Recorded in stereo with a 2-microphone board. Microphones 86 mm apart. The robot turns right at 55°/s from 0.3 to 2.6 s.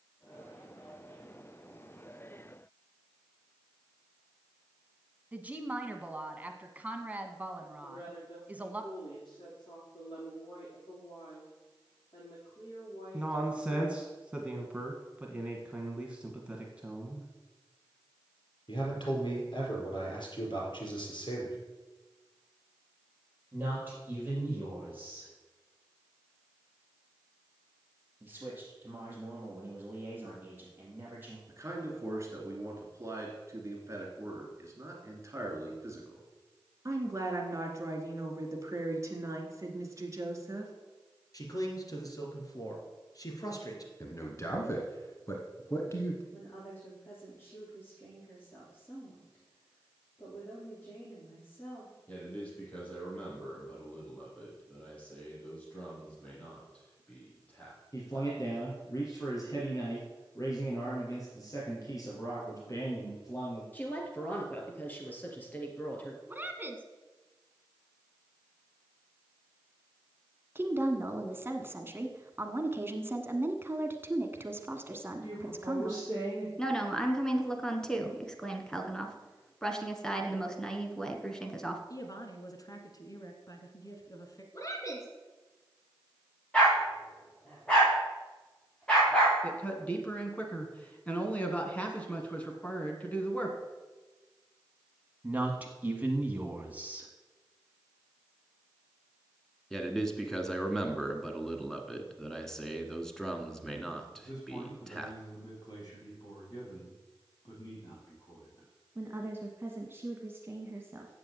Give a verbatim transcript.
The G minor ballade after Konrad Wallenrod rather just is a be lo- foliage that soft the lemon white of the wild, and the clear white of the Nonsense, snow. said the Emperor, but in a kindly, sympathetic tone. You haven't told me ever what I asked you about Jesus' savior. Not even yours. He switched to Mars Normal when he was a liaison agent and never changed. The kind of force that we want applied to the lymphatic order is not entirely physical. I'm glad I'm not driving over the prairie tonight, said Mister Joseph. She clings to the silken floor. She frustrates. No doubt of it. But what do you... When others were present, she would restrain herself somewhat. But with only Jane and myself... Yet it is because I remember but a little of it that I say those drums may not be tapped. He flung it down, reached for his heavy knife, raising an arm against the second piece of rock which Banyan flung. She liked Veronica because she was such a steady girl at her... What happened? King Domnall in the seventh century on one occasion sent a many-colored tunic to his foster son, you Prince Congal. Staying? No, no, I'm coming to look on too, exclaimed Kalganov, brushing aside in the most naive way Grushenka's off. Giovanni was attracted to Erek by the gift of a fic... What happened? It cut deeper and quicker, and only about half as much was required to do the work. Not even yours. Yet it is because I remember but a little of it that I say those drums may not be tapped. The mid-glacier people were given, but need not be quoted. When others were present, she would restrain herself.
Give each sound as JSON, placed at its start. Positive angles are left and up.
{"t": 5.3, "sound": "a woman speaking", "side_deg": -20, "distance_m": 1.1}
{"t": 7.8, "sound": "a woman speaking", "side_deg": 55, "distance_m": 6.0}
{"t": 13.1, "sound": "a man speaking", "side_deg": -15, "distance_m": 1.3}
{"t": 18.7, "sound": "a man speaking", "side_deg": 65, "distance_m": 4.5}
{"t": 23.5, "sound": "a woman speaking", "side_deg": -25, "distance_m": 5.5}
{"t": 28.2, "sound": "a man speaking", "side_deg": -25, "distance_m": 4.0}
{"t": 31.5, "sound": "a man speaking", "side_deg": -35, "distance_m": 2.5}
{"t": 36.9, "sound": "a woman speaking", "side_deg": -35, "distance_m": 2.0}
{"t": 41.3, "sound": "a man speaking", "side_deg": 45, "distance_m": 2.5}
{"t": 44.0, "sound": "a man speaking", "side_deg": 30, "distance_m": 1.6}
{"t": 46.3, "sound": "a woman speaking", "side_deg": 20, "distance_m": 7.0}
{"t": 52.1, "sound": "a man speaking", "side_deg": 15, "distance_m": 5.5}
{"t": 57.9, "sound": "a man speaking", "side_deg": 40, "distance_m": 4.0}
{"t": 63.7, "sound": "a woman speaking", "side_deg": 20, "distance_m": 2.5}
{"t": 66.3, "sound": "a woman speaking", "side_deg": -25, "distance_m": 1.2}
{"t": 70.5, "sound": "a woman speaking", "side_deg": -25, "distance_m": 1.2}
{"t": 75.2, "sound": "a woman speaking", "side_deg": -35, "distance_m": 5.0}
{"t": 76.6, "sound": "a woman speaking", "side_deg": 5, "distance_m": 1.4}
{"t": 81.9, "sound": "a woman speaking", "side_deg": 45, "distance_m": 1.6}
{"t": 84.5, "sound": "a woman speaking", "side_deg": 35, "distance_m": 2.5}
{"t": 86.5, "sound": "a dog barking", "side_deg": 10, "distance_m": 5.0}
{"t": 89.4, "sound": "a man speaking", "side_deg": 15, "distance_m": 1.9}
{"t": 95.2, "sound": "a woman speaking", "side_deg": -20, "distance_m": 1.2}
{"t": 99.7, "sound": "a man speaking", "side_deg": 5, "distance_m": 1.5}
{"t": 104.2, "sound": "a man speaking", "side_deg": 45, "distance_m": 6.5}
{"t": 109.0, "sound": "a woman speaking", "side_deg": -25, "distance_m": 1.3}